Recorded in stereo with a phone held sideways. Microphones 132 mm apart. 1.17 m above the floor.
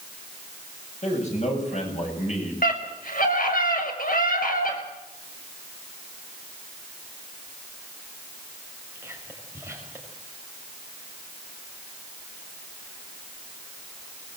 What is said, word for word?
There is no friend like me.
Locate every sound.
1.0 s a man speaking: 55° left (ahead or behind), 7.5 m
2.6 s a scream: 85° left, 5.5 m
8.9 s whispering: 15° right (ahead or behind), 5 m